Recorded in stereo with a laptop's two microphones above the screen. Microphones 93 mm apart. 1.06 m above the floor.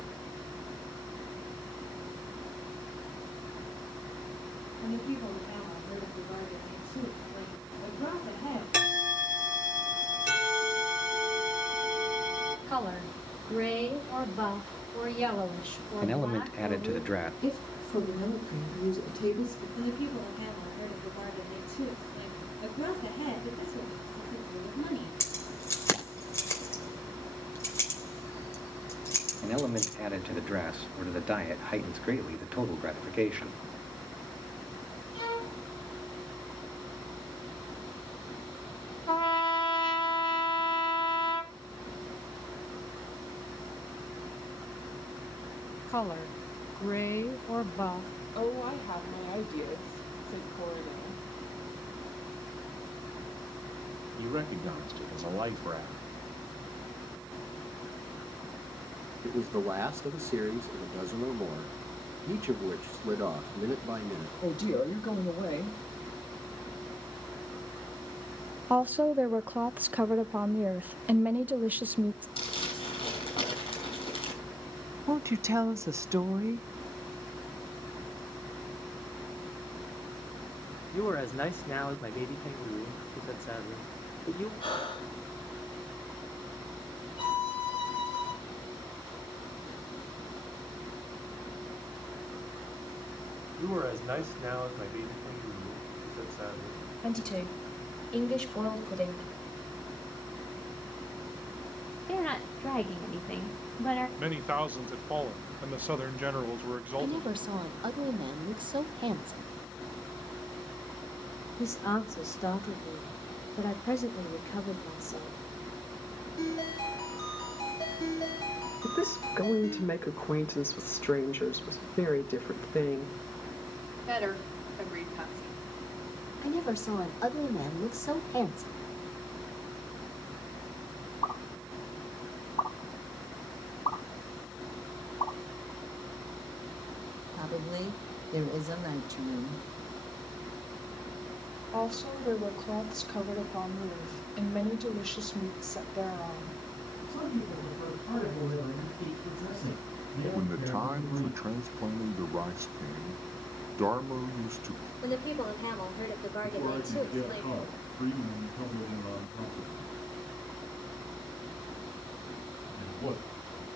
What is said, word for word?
And the people of Ammon heard of the garden and swooped, like a drop of hail. Color, gray or buff or yellowish or an element added to the draft. If for the military, use a tablespoon. And the people of Ammon heard of the garden and swooped, like a growth ahead, but this will be full of money. An element added to the dress or to the diet heightens greatly the total gratification. Color, gray or buff. Oh, I have my ideas, said Coronel. He recognized it as a life raft. It was the last of a series of a dozen or more, each of which slid off minute by minute. Oh dear, you're going away. Also, there were cloths covered upon the earth, and many delicious meats. Won't you tell us a story? You are as nice now as my baby kangaroo, he said sadly. But you... You are as nice now as my baby kangaroo, he said sadly. twenty-two. English boiled pudding. They're not dragging anything, but are... Many thousands had fallen, and the southern generals were exultant. I never saw an ugly man look so handsome. This answer startled me, but I presently recovered myself. But this going to make acquaintance with strangers was a very different thing. Better, agreed Patsy. I never saw an ugly man look so handsome. Probably there is a night train. Also there were cloths covered upon the earth, and many delicious meats set thereon. Some people prefer part of the liver and feet for dressing. When the time for transplanting the rice came, Darmo used to... When the people of Hamel heard of the bargain made to explain... Up, three men tumbled in on top of me. And what did you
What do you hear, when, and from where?
4.8 s a woman speaking: 75° left (ahead or behind), 6.5 m
8.7 s a bell: 15° right (ahead or behind), 3.5 m
12.7 s a woman speaking: 15° left (ahead or behind), 4 m
16.0 s a man speaking: 10° left (ahead or behind), 0.7 m
17.4 s a woman speaking: 60° left (ahead or behind), 8.5 m
19.8 s a woman speaking: 90° left, 8.5 m
25.2 s keys jangling: 30° left (ahead or behind), 3 m
29.4 s a man speaking: 15° right (ahead or behind), 1.5 m
35.1 s a violin: 55° left (ahead or behind), 1.7 m
39.1 s a trumpet: 70° left (ahead or behind), 2.5 m
45.9 s a woman speaking: 30° left (ahead or behind), 0.6 m
48.4 s a woman speaking: 80° left, 1.2 m
54.2 s a man speaking: 50° right (ahead or behind), 1.2 m
59.2 s a man speaking: 30° right (ahead or behind), 0.8 m
64.4 s a man speaking: 55° left (ahead or behind), 1.4 m
68.7 s a woman speaking: 20° right (ahead or behind), 0.5 m
72.4 s crumpling: 90° left, 5.5 m
75.1 s a woman speaking: 30° right (ahead or behind), 0.7 m
80.9 s a man speaking: 25° left (ahead or behind), 0.8 m
84.6 s breathing: 75° left (ahead or behind), 3 m
87.2 s a violin: 55° left (ahead or behind), 6 m
93.6 s a man speaking: 25° right (ahead or behind), 1.8 m
97.0 s a woman speaking: 10° left (ahead or behind), 5.5 m
102.1 s a woman speaking: 15° left (ahead or behind), 1.2 m
104.2 s a man speaking: 15° right (ahead or behind), 0.8 m
107.0 s a woman speaking: 60° right (ahead or behind), 0.9 m
111.6 s a woman speaking: 30° left (ahead or behind), 1.7 m
116.4 s a ringtone: 45° left (ahead or behind), 8 m
118.8 s a woman speaking: 25° left (ahead or behind), 0.9 m
124.1 s a woman speaking: 10° right (ahead or behind), 3 m
126.4 s a woman speaking: 35° left (ahead or behind), 2.5 m
131.2 s a pop: 90° left, 7 m
137.3 s a woman speaking: 40° right (ahead or behind), 0.9 m
141.7 s a woman speaking: 5° left (ahead or behind), 3.5 m
147.1 s a man speaking: 85° left, 9 m
150.3 s a man speaking: 25° right (ahead or behind), 0.7 m
155.0 s a woman speaking: 55° left (ahead or behind), 1.9 m
156.4 s a man speaking: 90° left, 8 m
162.8 s a man speaking: 80° left, 5.5 m